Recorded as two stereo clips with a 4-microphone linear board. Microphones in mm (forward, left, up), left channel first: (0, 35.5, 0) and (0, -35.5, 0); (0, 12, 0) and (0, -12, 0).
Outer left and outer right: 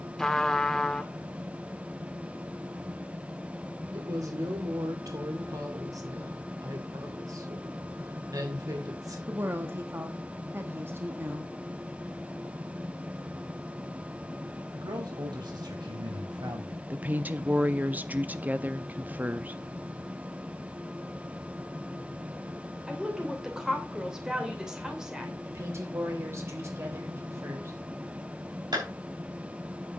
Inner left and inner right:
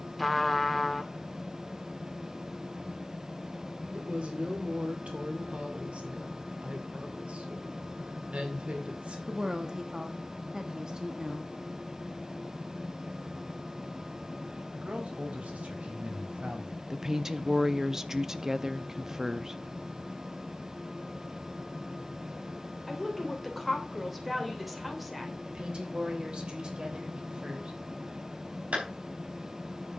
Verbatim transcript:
It was no more torn polys now, I promise you. And payments. The world, he thought, had used him ill. The girl's older sister came in and found me. The painted warriors drew together and conferred. I wonder what the cop girls value this house at. The painted warriors drew together and conferred.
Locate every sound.
0.2 s a trumpet: 5° left (ahead or behind), 0.8 m
3.9 s a woman speaking: 55° right (ahead or behind), 2.5 m
9.3 s a woman speaking: 35° right (ahead or behind), 1.2 m
14.7 s a man speaking: 80° right, 3.5 m
16.9 s a woman speaking: 25° right (ahead or behind), 0.6 m
22.9 s a woman speaking: 10° right (ahead or behind), 3 m
25.4 s a woman speaking: 40° right (ahead or behind), 3.5 m
28.7 s a clap: 75° right (ahead or behind), 5 m